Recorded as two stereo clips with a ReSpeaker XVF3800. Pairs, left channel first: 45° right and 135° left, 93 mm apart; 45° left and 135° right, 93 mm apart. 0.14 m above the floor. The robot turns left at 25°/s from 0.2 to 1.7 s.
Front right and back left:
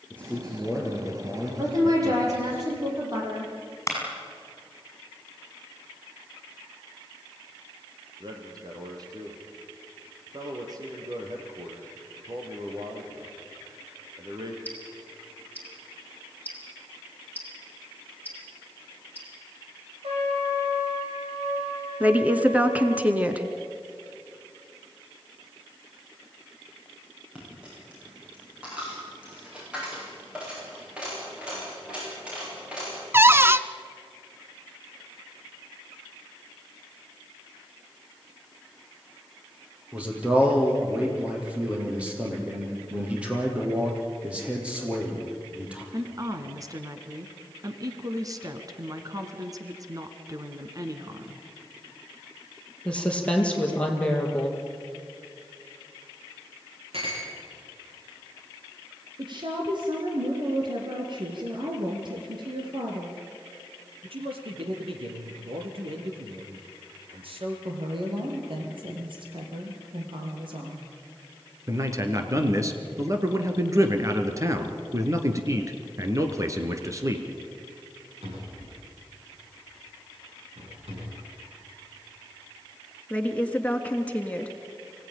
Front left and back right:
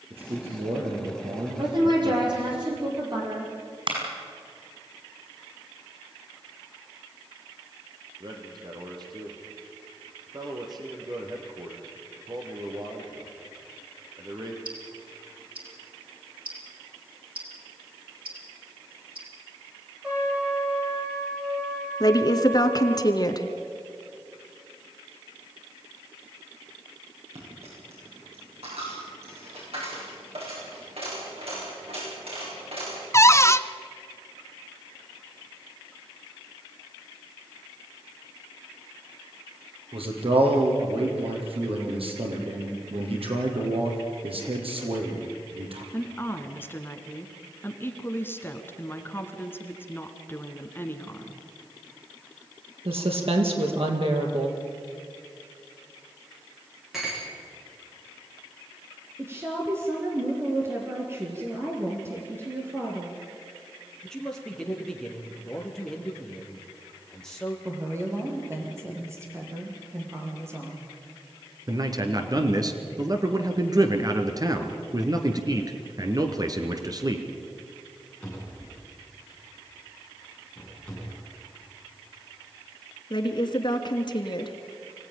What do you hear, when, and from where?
0.1 s a man speaking: 120° right, 4.5 m; by 2.6 s 160° right, 4.5 m
1.6 s a woman speaking: 170° right, 6.5 m; by 3.5 s 175° right, 6.5 m
3.9 s a clap: 105° right, 6.5 m
8.2 s a man speaking: 175° right, 4.5 m
14.7 s ticking: 115° right, 4.5 m
20.0 s a trumpet: 150° left, 7 m
22.0 s a woman speaking: 70° left, 1.7 m
27.4 s a dropped coin: 145° right, 9.5 m
33.1 s a cupboard door: 90° left, 0.7 m
39.9 s a man speaking: 145° right, 5 m
45.9 s a woman speaking: 105° left, 2.0 m
52.9 s a woman speaking: 120° right, 4 m
56.9 s a clink: 140° left, 8.5 m
59.2 s a woman speaking: 165° left, 3 m
64.0 s a man speaking: 130° left, 3.5 m
67.7 s a woman speaking: 165° left, 5 m
71.7 s a man speaking: 175° right, 2.5 m
78.2 s a cupboard door: 125° left, 10 m
83.1 s a woman speaking: 30° left, 2 m